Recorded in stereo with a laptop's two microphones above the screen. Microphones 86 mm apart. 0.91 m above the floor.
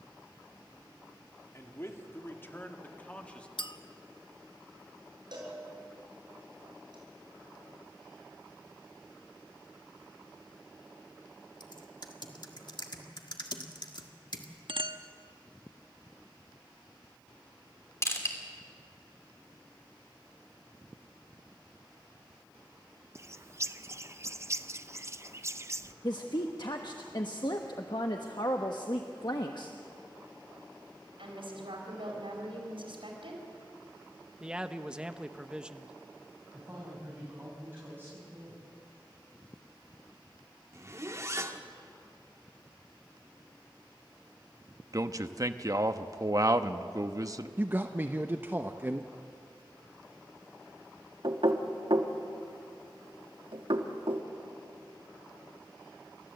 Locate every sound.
1.5 s a man speaking: 35° left (ahead or behind), 2.5 m; by 3.5 s 10° left (ahead or behind), 2 m
3.6 s a clink: 60° left (ahead or behind), 0.8 m
5.3 s a cowbell: 55° right (ahead or behind), 7 m
11.6 s typing on a keyboard: 55° left (ahead or behind), 1.8 m
14.7 s a clink: 75° right (ahead or behind), 0.9 m
18.0 s crushing: 35° left (ahead or behind), 3 m
23.1 s a bird: 30° right (ahead or behind), 0.6 m
26.0 s a woman speaking: 55° left (ahead or behind), 1.1 m
31.2 s a woman speaking: 80° right, 4.5 m
34.4 s a man speaking: 10° right (ahead or behind), 1.0 m
36.5 s a man speaking: 25° right (ahead or behind), 5.5 m
40.7 s a zipper: 35° right (ahead or behind), 1.6 m
44.9 s a man speaking: 40° right (ahead or behind), 0.9 m
47.6 s a man speaking: 25° right (ahead or behind), 0.8 m
51.2 s knocking: 70° right (ahead or behind), 1.5 m